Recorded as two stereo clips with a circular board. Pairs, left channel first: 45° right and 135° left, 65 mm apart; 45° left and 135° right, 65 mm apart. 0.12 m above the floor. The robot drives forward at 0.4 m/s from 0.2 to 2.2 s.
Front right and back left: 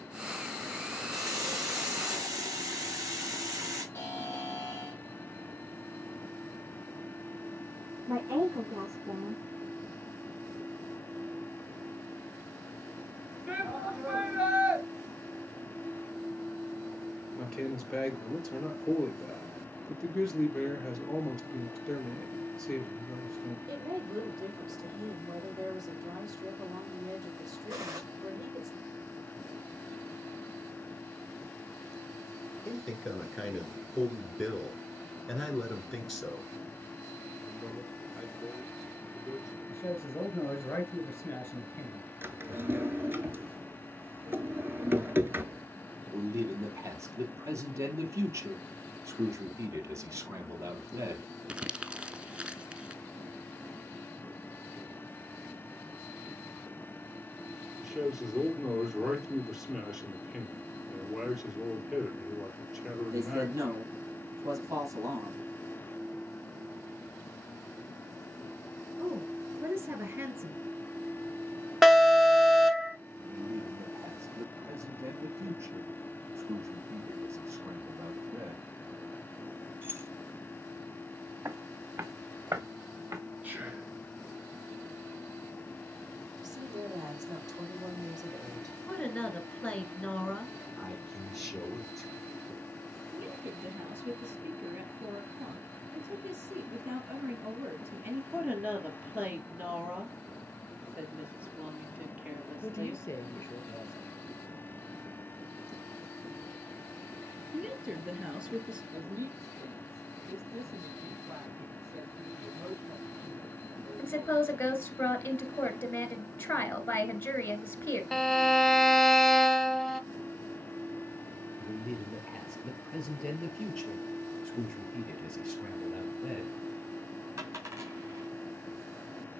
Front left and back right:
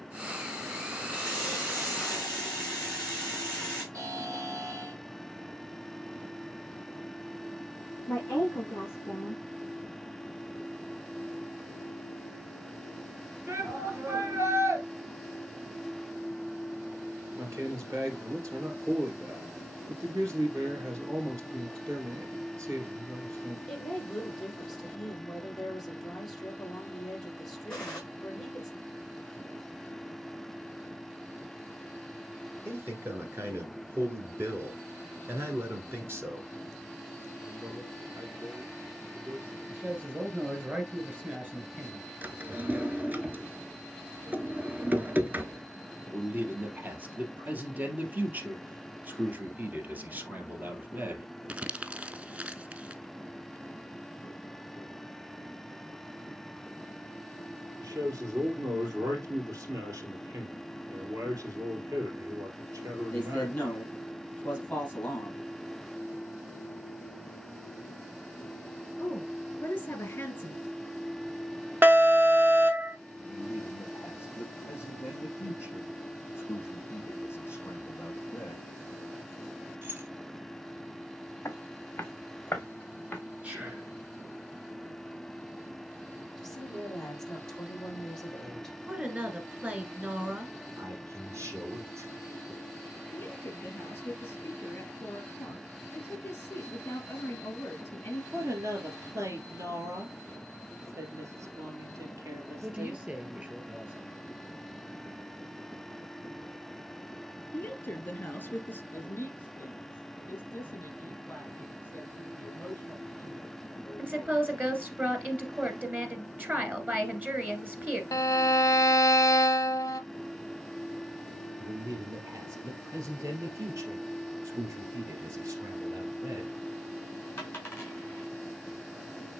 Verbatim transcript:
My ankle gas down. My canvas bag bullets are not polar bad, but the grizzly bear has almost been exterminated, save for the front. It made little difference to him whether there was a dry strip along the edge of the stream where he could. They think I'm a kind of old Bill, and I let them think so. He shoves his old nose right through the smash in the can. We live in the past, the present, and the future, Scrooge repeated as he scrambled out of bed. He shoves his old nose right through the smash in the can, and wags his old head at me like a chattering They said no. It was a false alarm. Oh, let us have a hansom. We live in the past, the present, and the future, Scrooge repeated as he scrambled out of bed. Check. See their lad's not twenty-one years of age. Put another plate, Nora. I can show it. He entered the house with the speaker at four o'clock and took his seat without uttering a word to any. Put another plate, Nora, said Missus Blomington carelessly. What do you say, Mister Watson? He entered the house with the speaker. His dissonantly flagging said to the emotional. And suppose a ghost brought into court demanded trial by a jury of his peers. We live in the past, the present, and the future, Scrooge repeated as he scrambled out of bed.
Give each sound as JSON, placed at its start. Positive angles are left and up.
{"t": 1.1, "sound": "a running tap", "azimuth_deg": 110, "distance_m": 5.0}
{"t": 3.9, "sound": "a buzzer", "azimuth_deg": -95, "distance_m": 2.5}
{"t": 8.1, "sound": "a woman speaking", "azimuth_deg": 100, "distance_m": 5.5}
{"t": 13.5, "sound": "a shout", "azimuth_deg": -160, "distance_m": 1.7}
{"t": 17.3, "sound": "a man speaking", "azimuth_deg": -120, "distance_m": 3.0}
{"t": 23.7, "sound": "a woman speaking", "azimuth_deg": 125, "distance_m": 5.0}
{"t": 27.7, "sound": "a gunshot", "azimuth_deg": 120, "distance_m": 4.0}
{"t": 32.6, "sound": "a man speaking", "azimuth_deg": -125, "distance_m": 1.9}
{"t": 37.4, "sound": "a man speaking", "azimuth_deg": -140, "distance_m": 1.5}
{"t": 39.7, "sound": "a man speaking", "azimuth_deg": -85, "distance_m": 1.5}
{"t": 42.2, "sound": "a drawer", "azimuth_deg": 175, "distance_m": 0.8}
{"t": 46.1, "sound": "a man speaking", "azimuth_deg": 165, "distance_m": 2.5}
{"t": 51.5, "sound": "crumpling", "azimuth_deg": -175, "distance_m": 0.5}
{"t": 57.8, "sound": "a man speaking", "azimuth_deg": -140, "distance_m": 3.0}
{"t": 63.1, "sound": "a man speaking", "azimuth_deg": 110, "distance_m": 4.0}
{"t": 69.0, "sound": "a woman speaking", "azimuth_deg": 95, "distance_m": 3.0}
{"t": 71.8, "sound": "an alarm", "azimuth_deg": -145, "distance_m": 0.8}
{"t": 73.2, "sound": "a man speaking", "azimuth_deg": 95, "distance_m": 5.0}
{"t": 79.8, "sound": "keys jangling", "azimuth_deg": 180, "distance_m": 1.6}
{"t": 81.5, "sound": "footsteps", "azimuth_deg": 95, "distance_m": 1.3}
{"t": 83.4, "sound": "whispering", "azimuth_deg": 175, "distance_m": 1.4}
{"t": 86.4, "sound": "a woman speaking", "azimuth_deg": 120, "distance_m": 5.0}
{"t": 88.9, "sound": "a woman speaking", "azimuth_deg": -95, "distance_m": 1.3}
{"t": 90.8, "sound": "a man speaking", "azimuth_deg": -130, "distance_m": 2.5}
{"t": 93.1, "sound": "a woman speaking", "azimuth_deg": 95, "distance_m": 2.0}
{"t": 98.3, "sound": "a woman speaking", "azimuth_deg": -160, "distance_m": 2.5}
{"t": 102.6, "sound": "a woman speaking", "azimuth_deg": -75, "distance_m": 2.5}
{"t": 107.5, "sound": "a woman speaking", "azimuth_deg": 80, "distance_m": 1.9}
{"t": 108.9, "sound": "a woman speaking", "azimuth_deg": 100, "distance_m": 4.0}
{"t": 114.0, "sound": "a woman speaking", "azimuth_deg": -90, "distance_m": 1.6}
{"t": 118.1, "sound": "a violin", "azimuth_deg": 45, "distance_m": 0.5}
{"t": 121.6, "sound": "a man speaking", "azimuth_deg": -120, "distance_m": 2.0}
{"t": 127.4, "sound": "a dropped coin", "azimuth_deg": 105, "distance_m": 4.0}